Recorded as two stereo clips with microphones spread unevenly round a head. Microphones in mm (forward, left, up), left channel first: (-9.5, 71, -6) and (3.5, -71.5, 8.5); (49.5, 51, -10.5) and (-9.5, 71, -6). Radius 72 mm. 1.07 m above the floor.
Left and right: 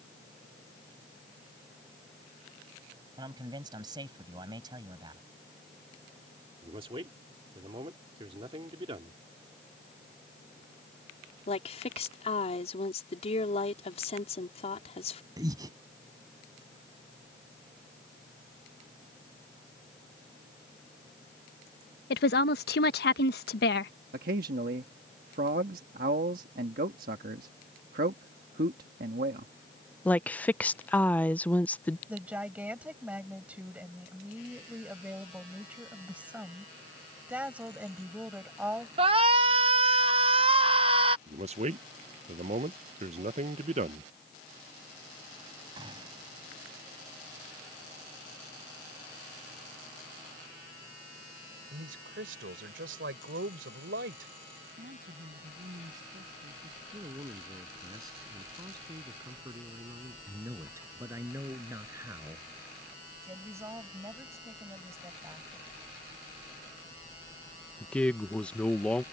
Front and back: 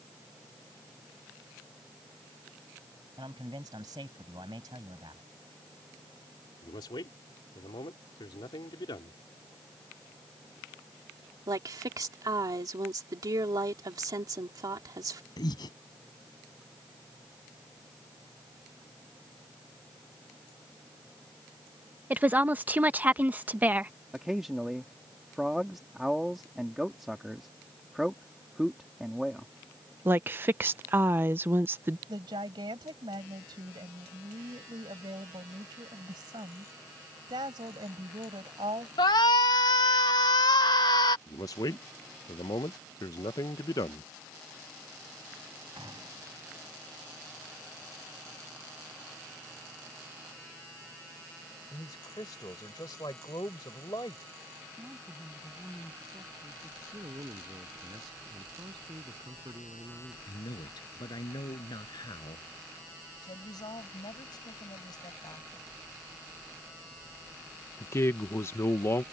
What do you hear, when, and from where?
3.2 s a man speaking: 145° right
6.6 s a man speaking: 25° right
11.5 s a woman speaking: 145° left
15.4 s breathing: 20° right
22.1 s a woman speaking: 95° left
24.1 s a man speaking: 115° right
30.1 s a woman speaking: 155° left
32.1 s a woman speaking: 165° right
39.0 s a shout: 30° right
41.3 s a man speaking: 40° right
45.8 s a gunshot: 145° right
51.7 s a man speaking: 75° right
54.8 s a woman speaking: 120° right
56.9 s a man speaking: 150° right
60.3 s a man speaking: 15° right
63.2 s a woman speaking: 15° right
67.8 s a man speaking: 15° left